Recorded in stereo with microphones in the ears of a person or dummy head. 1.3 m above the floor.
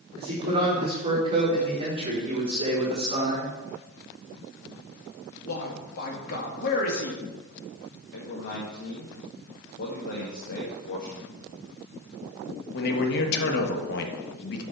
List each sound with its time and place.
0.2 s a man speaking: 35° right (ahead or behind), 4 m
5.5 s a man speaking: 60° left (ahead or behind), 2.5 m
8.1 s a man speaking: 45° left (ahead or behind), 1.8 m
12.7 s a man speaking: 70° left (ahead or behind), 1.5 m